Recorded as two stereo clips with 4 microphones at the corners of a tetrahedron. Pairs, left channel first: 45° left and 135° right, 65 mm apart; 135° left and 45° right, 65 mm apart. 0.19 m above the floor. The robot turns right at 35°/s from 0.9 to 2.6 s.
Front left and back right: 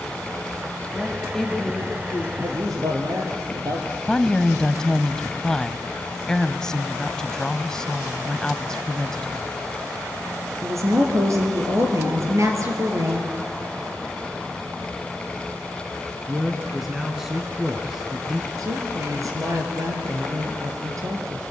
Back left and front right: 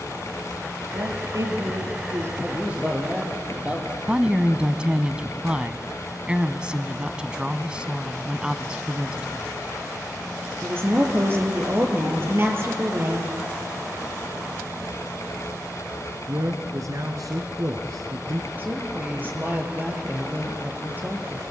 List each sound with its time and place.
0.9 s a woman speaking: 50° right, 3 m; by 2.3 s straight ahead, 3 m
2.4 s a man speaking: 120° right, 5 m; by 3.9 s 110° right, 5 m
4.0 s a woman speaking: 10° right, 1.0 m
10.6 s a woman speaking: 95° right, 4.5 m
16.3 s a man speaking: 50° right, 2.0 m
18.6 s a woman speaking: 105° right, 4.5 m